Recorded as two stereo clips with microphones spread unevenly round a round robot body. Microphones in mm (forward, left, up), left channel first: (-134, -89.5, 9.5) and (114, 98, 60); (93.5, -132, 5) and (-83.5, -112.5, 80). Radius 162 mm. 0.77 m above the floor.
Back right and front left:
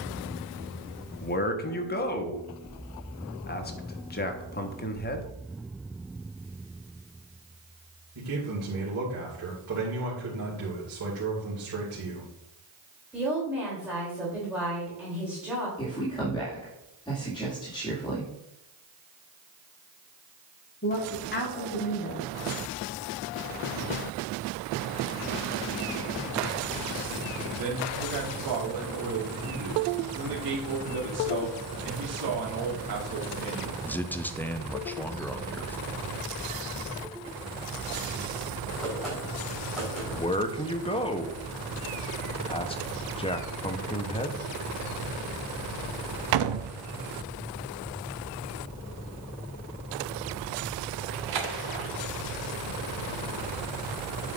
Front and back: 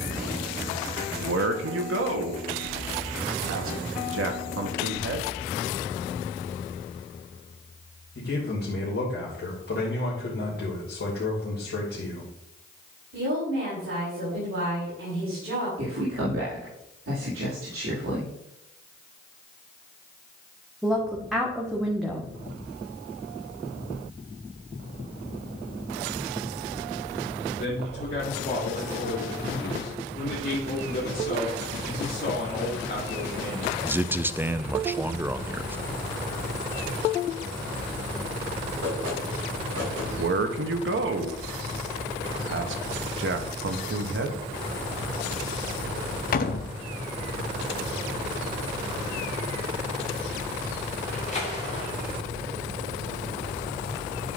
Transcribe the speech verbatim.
Where can you go? Asked Jack Pumpkinhead. He gave them to me to look after, but I knew I could not do it, so I drove them straight to you. The old man's eyes opened wide, and his jaw... If we come back, I suggested cheerfully. Looked out of the window. Then Jack swallowed and opened through the gate-hole of itself, and he saw an old apple man. As if to stand much longer on earth. Where can you go? Asked Jack Pumpkinhead.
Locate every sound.
1.2 s a man speaking: 170° left, 1.3 m
8.2 s a man speaking: 10° right, 2.5 m
13.1 s a woman speaking: 125° left, 3.5 m
15.8 s a woman speaking: 145° left, 2 m
20.8 s a woman speaking: 90° right, 1.6 m
27.6 s a man speaking: 30° left, 2.5 m
33.8 s a man speaking: 75° right, 0.5 m
38.8 s knocking: 130° left, 5 m
40.1 s a man speaking: 160° left, 0.9 m
46.3 s a door slam: 15° left, 0.7 m
51.0 s a splash: 40° left, 1.7 m